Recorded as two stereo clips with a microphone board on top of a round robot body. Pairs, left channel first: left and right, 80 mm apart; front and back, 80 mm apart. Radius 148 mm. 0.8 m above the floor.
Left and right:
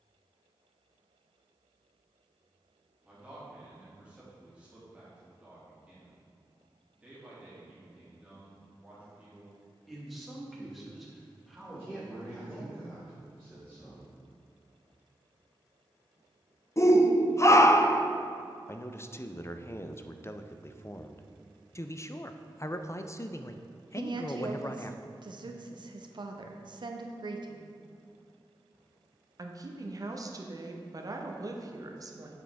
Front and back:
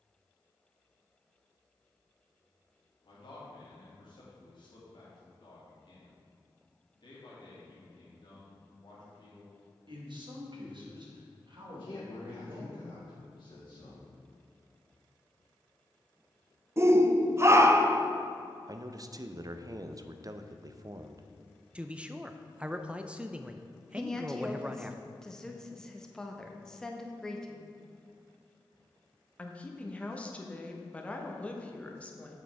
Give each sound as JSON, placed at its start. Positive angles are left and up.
{"t": 3.0, "sound": "a man speaking", "azimuth_deg": -15, "distance_m": 2.0}
{"t": 9.9, "sound": "a man speaking", "azimuth_deg": 180, "distance_m": 1.9}
{"t": 11.7, "sound": "a man speaking", "azimuth_deg": 5, "distance_m": 2.0}
{"t": 16.8, "sound": "a shout", "azimuth_deg": 135, "distance_m": 0.7}
{"t": 18.7, "sound": "a man speaking", "azimuth_deg": 145, "distance_m": 0.5}
{"t": 21.8, "sound": "a man speaking", "azimuth_deg": 115, "distance_m": 0.5}
{"t": 23.9, "sound": "a woman speaking", "azimuth_deg": -80, "distance_m": 0.9}
{"t": 29.4, "sound": "a woman speaking", "azimuth_deg": -70, "distance_m": 1.0}